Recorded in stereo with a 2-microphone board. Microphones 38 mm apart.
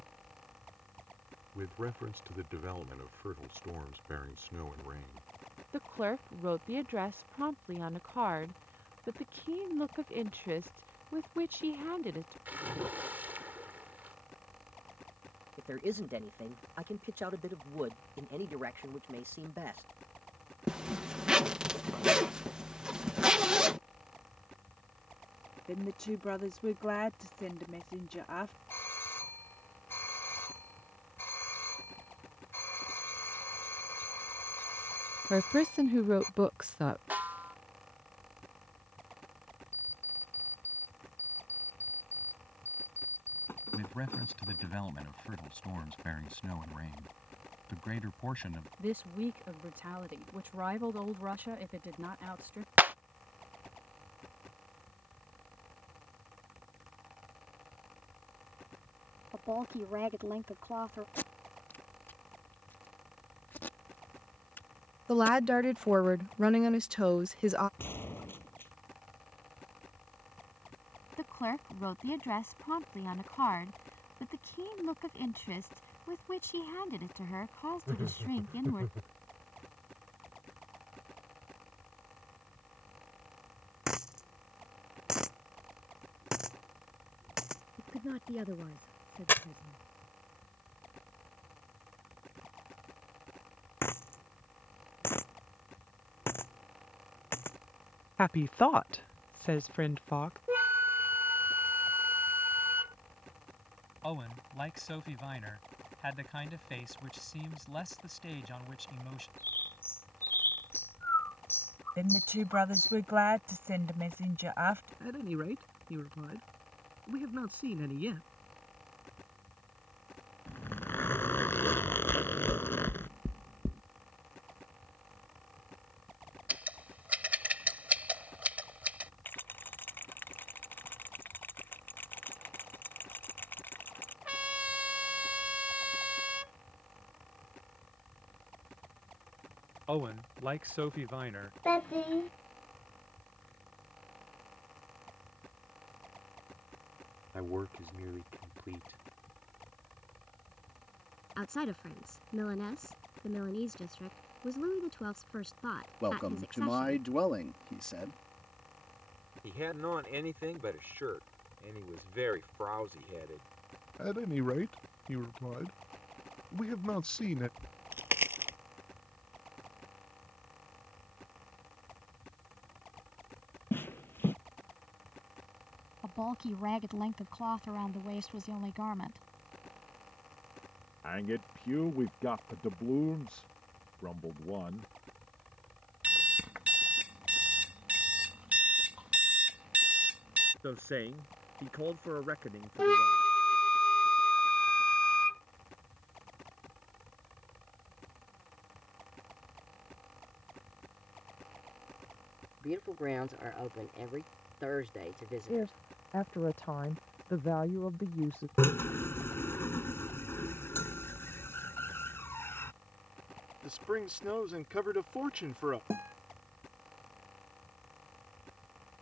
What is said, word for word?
with reference to the development of fertile storms bearing snow and rain. The clerk wrote the address promptly on a card, with the keen look of interest with which he handed it. If there isn't anything, I can pitch out a bit of wood in any direction which may seem best. Then the two brothers were glad to send a messenger after. For a person who wrote books thought, with reference to the development of fertile storms bearing snow and rain, the greater portion of this week of brutality, which rivaled old Russia if it did not outstrip. A bulky, ragged length of cloth or... The lad darted forward, running on his toes, his eye... The clerk wrote the address promptly on a card, but the keen look of interest with which he handed it to her caused her to shrink inward. It could not be otherwise, said the prisoner. Happy thought, says friend Fox. Owen, like Sophie Viner, had the kind of face which seems less the stage on which emotion... Then the two brothers were glad to send a messenger after. At any rate, he replied, we have not seen any yet. Owen, like Sophie Viner, Betsy. My work is nearly complete. Outside of France, Milaness, the Milanese district, was Louis the Twelfth's first thought. Welcome to my dwelling, he said. He hadn't on anything but a shirt, and he was very frowsy-headed. At any rate, he replied, we have not seen it. A bulky, ragged length of cloth around the waist was the only garment. Hang it, Pew, we've got the doubloons, grumbled one. So saying, he called for a reckoning for the ride. Beautiful grounds are open every Thursday to visitors. After a time, the value of the use of... The spring snows uncovered a fortune for us.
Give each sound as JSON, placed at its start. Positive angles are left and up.
{"t": 1.5, "sound": "a man speaking", "side_deg": -85}
{"t": 5.7, "sound": "a woman speaking", "side_deg": -65}
{"t": 12.4, "sound": "a splash", "side_deg": -50}
{"t": 15.6, "sound": "a man speaking", "side_deg": -80}
{"t": 20.7, "sound": "a zipper", "side_deg": -20}
{"t": 25.7, "sound": "a woman speaking", "side_deg": 20}
{"t": 28.7, "sound": "a doorbell", "side_deg": 80}
{"t": 35.3, "sound": "a woman speaking", "side_deg": -30}
{"t": 37.1, "sound": "a snare drum", "side_deg": -50}
{"t": 39.7, "sound": "an alarm clock", "side_deg": 85}
{"t": 43.7, "sound": "a man speaking", "side_deg": 30}
{"t": 48.8, "sound": "a woman speaking", "side_deg": -55}
{"t": 52.8, "sound": "a clap", "side_deg": -55}
{"t": 59.3, "sound": "a woman speaking", "side_deg": -80}
{"t": 61.1, "sound": "tape being pulled", "side_deg": 65}
{"t": 65.1, "sound": "a woman speaking", "side_deg": -20}
{"t": 67.8, "sound": "a gunshot", "side_deg": 70}
{"t": 71.2, "sound": "a woman speaking", "side_deg": 85}
{"t": 77.9, "sound": "laughter", "side_deg": -70}
{"t": 83.9, "sound": "a dropped coin", "side_deg": -15}
{"t": 87.8, "sound": "a woman speaking", "side_deg": -35}
{"t": 89.3, "sound": "crumpling", "side_deg": 65}
{"t": 93.8, "sound": "a dropped coin", "side_deg": 85}
{"t": 98.2, "sound": "a woman speaking", "side_deg": 40}
{"t": 100.5, "sound": "a flute", "side_deg": -60}
{"t": 104.0, "sound": "a man speaking", "side_deg": 0}
{"t": 109.4, "sound": "a bird", "side_deg": 75}
{"t": 112.0, "sound": "a woman speaking", "side_deg": -80}
{"t": 115.0, "sound": "a man speaking", "side_deg": -45}
{"t": 120.5, "sound": "a zipper", "side_deg": 65}
{"t": 122.1, "sound": "knocking", "side_deg": -60}
{"t": 126.5, "sound": "scissors", "side_deg": -40}
{"t": 129.2, "sound": "a rattle", "side_deg": 60}
{"t": 134.2, "sound": "a trumpet", "side_deg": -35}
{"t": 139.9, "sound": "a man speaking", "side_deg": -45}
{"t": 141.7, "sound": "a child speaking", "side_deg": 40}
{"t": 147.3, "sound": "a man speaking", "side_deg": -60}
{"t": 151.4, "sound": "a woman speaking", "side_deg": 15}
{"t": 156.0, "sound": "a man speaking", "side_deg": 20}
{"t": 159.4, "sound": "a man speaking", "side_deg": -60}
{"t": 164.0, "sound": "a man speaking", "side_deg": 20}
{"t": 167.6, "sound": "a crack", "side_deg": -85}
{"t": 173.7, "sound": "footsteps", "side_deg": 70}
{"t": 176.0, "sound": "a woman speaking", "side_deg": -20}
{"t": 181.0, "sound": "a man speaking", "side_deg": 35}
{"t": 186.0, "sound": "an alarm clock", "side_deg": -35}
{"t": 190.6, "sound": "a man speaking", "side_deg": -85}
{"t": 192.8, "sound": "a flute", "side_deg": 25}
{"t": 202.6, "sound": "a man speaking", "side_deg": -15}
{"t": 205.5, "sound": "a woman speaking", "side_deg": 65}
{"t": 208.6, "sound": "a drill", "side_deg": 85}
{"t": 213.6, "sound": "a man speaking", "side_deg": -30}
{"t": 215.9, "sound": "a guitar", "side_deg": -85}